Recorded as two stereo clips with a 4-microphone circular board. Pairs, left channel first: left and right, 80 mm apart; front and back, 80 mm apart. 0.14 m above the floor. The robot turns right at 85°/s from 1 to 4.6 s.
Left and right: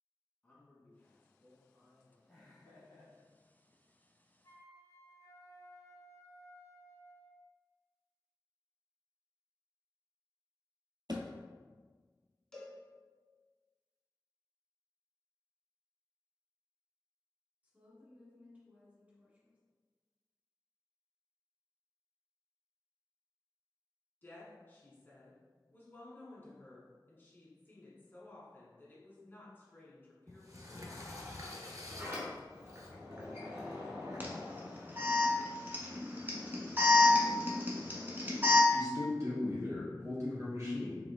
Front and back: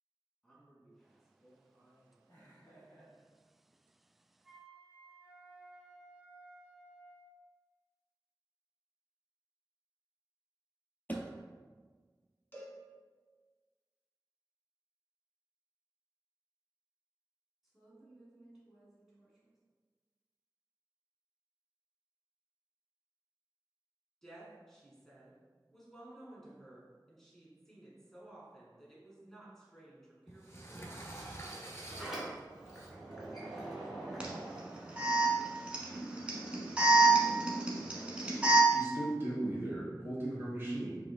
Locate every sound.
0.4 s a man speaking: 65° left, 1.6 m; by 2.2 s 165° left, 1.6 m
2.3 s laughter: 5° left, 2.0 m; by 3.8 s 135° left, 2.0 m
4.4 s a flute: 95° left, 0.6 m; by 7.4 s 110° left, 0.6 m
11.1 s a thud: 70° right, 0.6 m
12.5 s a cowbell: 15° left, 1.6 m
17.6 s a woman speaking: 100° right, 1.7 m
24.2 s a woman speaking: 75° left, 1.3 m
30.3 s a sliding door: 50° right, 0.7 m
31.9 s a sliding door: 95° right, 1.5 m
34.2 s an alarm: 115° right, 0.8 m
38.7 s a man speaking: 125° right, 2.0 m